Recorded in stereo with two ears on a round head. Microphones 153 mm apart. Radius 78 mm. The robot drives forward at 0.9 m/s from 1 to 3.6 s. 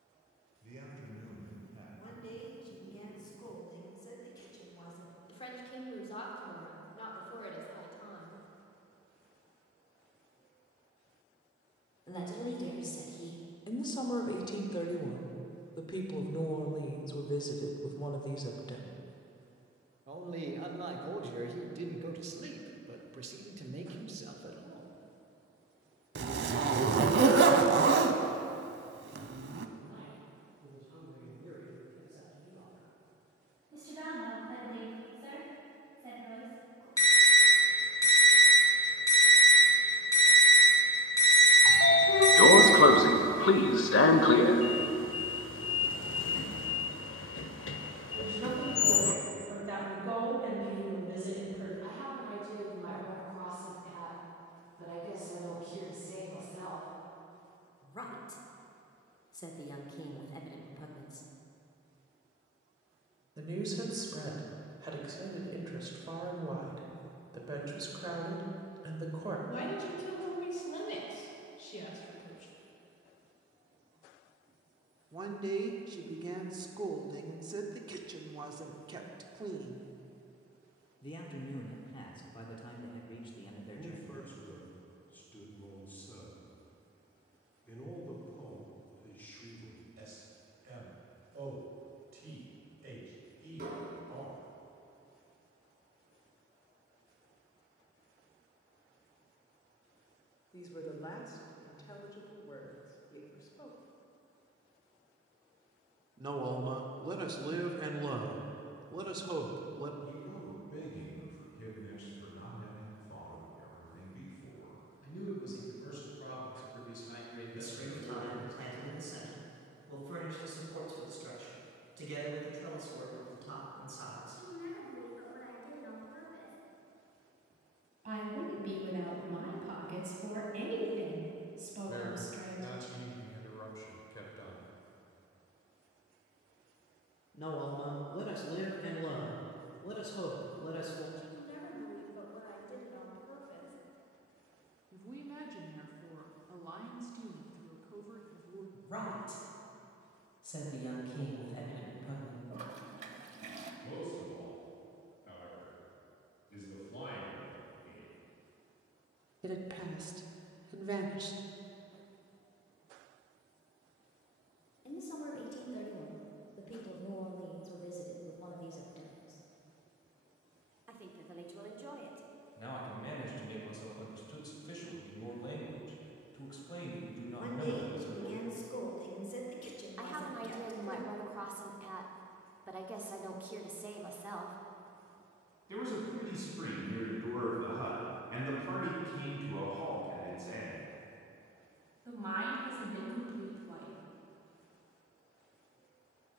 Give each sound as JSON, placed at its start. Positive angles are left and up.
{"t": 0.6, "sound": "a man speaking", "side_deg": -45, "distance_m": 1.4}
{"t": 2.0, "sound": "a woman speaking", "side_deg": 40, "distance_m": 1.6}
{"t": 5.3, "sound": "a woman speaking", "side_deg": 35, "distance_m": 1.2}
{"t": 12.1, "sound": "a woman speaking", "side_deg": 25, "distance_m": 1.6}
{"t": 13.7, "sound": "a woman speaking", "side_deg": 25, "distance_m": 0.9}
{"t": 20.1, "sound": "a man speaking", "side_deg": -40, "distance_m": 0.9}
{"t": 26.1, "sound": "a zipper", "side_deg": -65, "distance_m": 0.6}
{"t": 29.8, "sound": "a man speaking", "side_deg": -65, "distance_m": 3.0}
{"t": 33.7, "sound": "a woman speaking", "side_deg": -25, "distance_m": 2.5}
{"t": 37.0, "sound": "an alarm", "side_deg": 20, "distance_m": 3.5}
{"t": 41.6, "sound": "a sliding door", "side_deg": 80, "distance_m": 0.5}
{"t": 48.1, "sound": "a woman speaking", "side_deg": -45, "distance_m": 2.0}
{"t": 51.8, "sound": "a woman speaking", "side_deg": -80, "distance_m": 3.5}
{"t": 57.8, "sound": "a woman speaking", "side_deg": 25, "distance_m": 0.9}
{"t": 63.4, "sound": "a woman speaking", "side_deg": -25, "distance_m": 1.5}
{"t": 69.5, "sound": "a woman speaking", "side_deg": 45, "distance_m": 1.3}
{"t": 75.1, "sound": "a woman speaking", "side_deg": -25, "distance_m": 0.7}
{"t": 81.0, "sound": "a man speaking", "side_deg": 30, "distance_m": 0.8}
{"t": 83.8, "sound": "a man speaking", "side_deg": 10, "distance_m": 1.5}
{"t": 90.0, "sound": "a man speaking", "side_deg": -55, "distance_m": 3.0}
{"t": 93.6, "sound": "dishes clattering", "side_deg": -55, "distance_m": 2.5}
{"t": 100.5, "sound": "a woman speaking", "side_deg": 20, "distance_m": 1.2}
{"t": 106.2, "sound": "a man speaking", "side_deg": -25, "distance_m": 0.8}
{"t": 110.0, "sound": "a man speaking", "side_deg": 60, "distance_m": 1.9}
{"t": 115.0, "sound": "a man speaking", "side_deg": 50, "distance_m": 3.0}
{"t": 117.5, "sound": "a man speaking", "side_deg": -75, "distance_m": 3.5}
{"t": 124.3, "sound": "a woman speaking", "side_deg": 70, "distance_m": 3.0}
{"t": 128.1, "sound": "a woman speaking", "side_deg": -50, "distance_m": 2.5}
{"t": 131.9, "sound": "a man speaking", "side_deg": 25, "distance_m": 1.6}
{"t": 137.3, "sound": "a man speaking", "side_deg": 40, "distance_m": 0.9}
{"t": 141.2, "sound": "a woman speaking", "side_deg": 40, "distance_m": 1.6}
{"t": 144.9, "sound": "a woman speaking", "side_deg": -20, "distance_m": 0.7}
{"t": 148.7, "sound": "a woman speaking", "side_deg": 30, "distance_m": 2.5}
{"t": 152.5, "sound": "a toilet flushing", "side_deg": -45, "distance_m": 0.8}
{"t": 153.8, "sound": "a man speaking", "side_deg": 50, "distance_m": 2.5}
{"t": 159.4, "sound": "a woman speaking", "side_deg": -25, "distance_m": 0.8}
{"t": 164.8, "sound": "a woman speaking", "side_deg": 40, "distance_m": 0.9}
{"t": 170.9, "sound": "a woman speaking", "side_deg": -10, "distance_m": 0.9}
{"t": 172.6, "sound": "a man speaking", "side_deg": 25, "distance_m": 2.0}
{"t": 177.3, "sound": "a woman speaking", "side_deg": 45, "distance_m": 1.6}
{"t": 180.0, "sound": "a woman speaking", "side_deg": -10, "distance_m": 0.9}
{"t": 185.7, "sound": "a man speaking", "side_deg": -20, "distance_m": 3.5}
{"t": 192.1, "sound": "a woman speaking", "side_deg": -20, "distance_m": 3.0}